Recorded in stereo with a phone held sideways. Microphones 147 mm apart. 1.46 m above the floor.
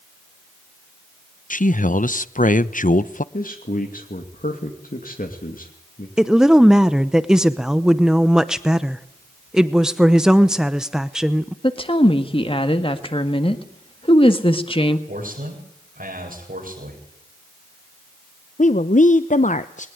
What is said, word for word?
She held a spray of jeweled flowers. His squeaks were perfect successes. It little mattered that Isabel would know much better. It was for his own satisfaction. But tell me, he added after a minute, who is this James Horsley? I asked hoarsely. We will lead the march.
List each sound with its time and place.
1.5 s a man speaking: 65° left (ahead or behind), 0.8 m
3.3 s a man speaking: 70° left (ahead or behind), 2.5 m
6.2 s a woman speaking: 5° right (ahead or behind), 0.8 m
11.6 s a woman speaking: 40° left (ahead or behind), 1.8 m
15.1 s a man speaking: 75° right (ahead or behind), 8.5 m
18.6 s a woman speaking: 60° left (ahead or behind), 0.7 m